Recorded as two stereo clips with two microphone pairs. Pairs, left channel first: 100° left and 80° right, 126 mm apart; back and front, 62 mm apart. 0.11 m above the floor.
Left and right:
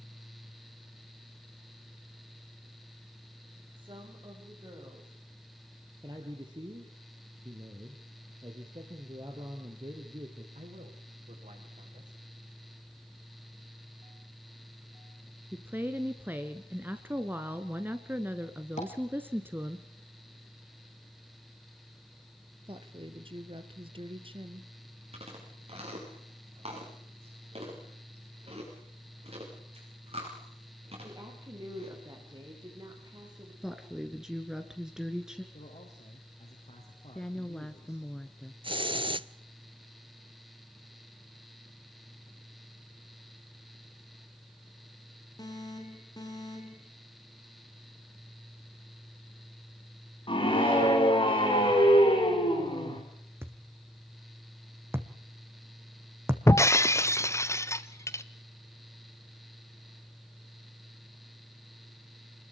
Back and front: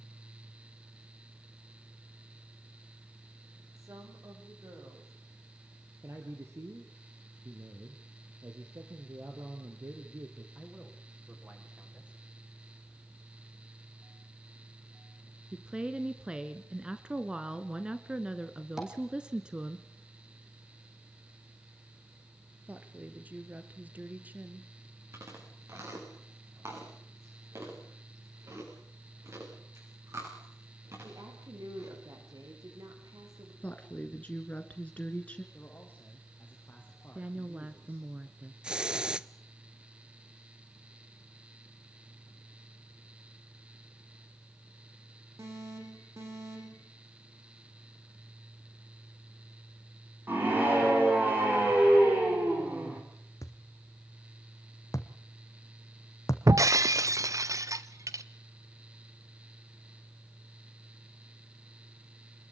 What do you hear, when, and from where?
3.8 s a woman speaking: 30° right, 8.5 m
6.0 s a man speaking: 35° right, 2.5 m
10.6 s a man speaking: 75° right, 7 m
15.5 s a woman speaking: 45° right, 1.1 m
18.8 s tapping: 80° left, 6 m
22.7 s a woman speaking: 60° right, 2.0 m
25.1 s chewing: 40° right, 8.5 m
31.0 s a woman speaking: 25° right, 7.5 m
33.6 s a woman speaking: 160° right, 1.7 m
35.5 s a man speaking: 120° left, 4.5 m
37.1 s a woman speaking: 25° left, 1.1 m
38.6 s a hiss: 75° right, 0.5 m
45.4 s an alarm: 40° left, 7.5 m
50.3 s a scream: 55° left, 8 m
53.4 s a thud: 150° right, 1.6 m
56.5 s breaking glass: 30° left, 1.0 m